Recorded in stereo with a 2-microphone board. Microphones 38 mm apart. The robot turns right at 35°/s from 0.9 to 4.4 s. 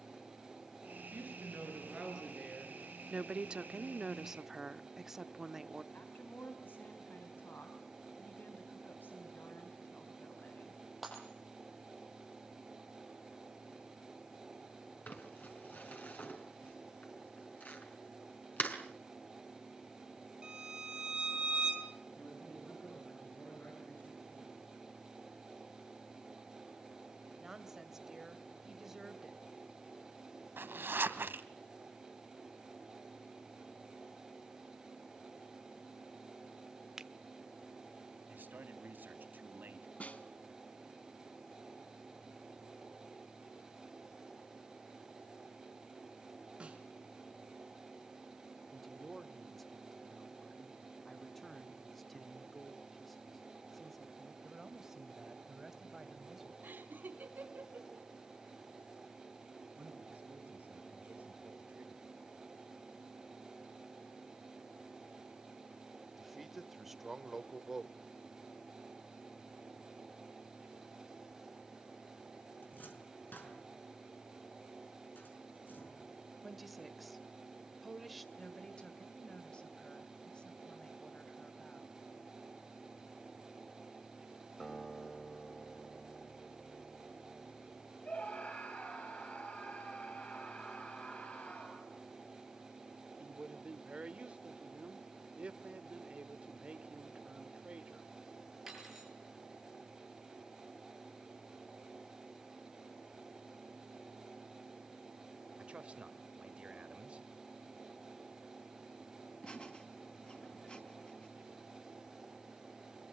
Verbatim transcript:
Used to know the browser there. Nobody took any notice of her, except when they ordered. After more of the same kind of talk, he began to cook up some yarn to tell the ballet. Nonsense, dear. He deserved it. I started research too late. Into your hands, Captain Malfoy. I returned these ten gold pieces. Since I connect, it would almost seem that, arrested by her misery. Quirrell disposed himself and Jason pulled the trigger. Defeated through strong local vote. twenty-six. Polish. Nobody took any notice of her, except when they ordered her about. He would have been very useful to them if they had been able to make him turn traitor. I trust not, my dear Adams.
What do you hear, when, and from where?
1.1 s a woman speaking: 60° right, 8.5 m; by 2.8 s straight ahead, 8.5 m
3.1 s a woman speaking: 65° right, 0.7 m; by 5.8 s 20° right, 0.7 m
5.9 s a woman speaking: 65° left (ahead or behind), 4 m
11.0 s breaking glass: 5° right (ahead or behind), 8 m
15.1 s crumpling: 50° left (ahead or behind), 5 m
20.4 s a violin: 30° right (ahead or behind), 3 m
22.2 s a man speaking: 50° left (ahead or behind), 8 m
27.4 s a woman speaking: 15° right (ahead or behind), 2.5 m
30.6 s a zipper: 75° right (ahead or behind), 1.7 m
37.0 s a finger snap: 15° right (ahead or behind), 0.9 m
38.3 s a man speaking: 55° right (ahead or behind), 3 m
40.0 s a snare drum: 40° left (ahead or behind), 1.0 m
46.6 s a snare drum: 30° right (ahead or behind), 4 m
48.7 s a man speaking: 5° left (ahead or behind), 0.9 m
54.4 s a man speaking: 15° right (ahead or behind), 2.5 m
56.6 s laughter: 60° right (ahead or behind), 3 m
59.8 s a man speaking: 40° right (ahead or behind), 6 m
66.2 s a man speaking: 5° right (ahead or behind), 1.5 m
72.6 s a cupboard door: 50° left (ahead or behind), 6 m
76.4 s a woman speaking: centre (ahead or behind), 1.8 m
78.4 s a woman speaking: 25° left (ahead or behind), 2.5 m
84.6 s a guitar: 20° left (ahead or behind), 1.7 m
88.0 s a scream: 40° left (ahead or behind), 8.5 m
93.2 s a man speaking: 35° right (ahead or behind), 1.3 m
98.7 s cutlery clinking: 10° right (ahead or behind), 7 m
105.6 s a man speaking: 30° right (ahead or behind), 1.7 m
109.4 s laughter: 30° left (ahead or behind), 4.5 m